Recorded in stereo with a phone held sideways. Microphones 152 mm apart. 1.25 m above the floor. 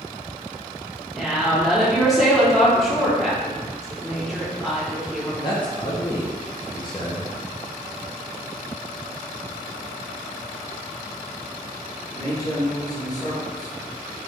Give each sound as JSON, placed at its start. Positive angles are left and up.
{"t": 1.1, "sound": "a woman speaking", "side_deg": 0, "distance_m": 1.1}
{"t": 5.4, "sound": "a man speaking", "side_deg": 30, "distance_m": 0.6}
{"t": 12.1, "sound": "a man speaking", "side_deg": 25, "distance_m": 1.2}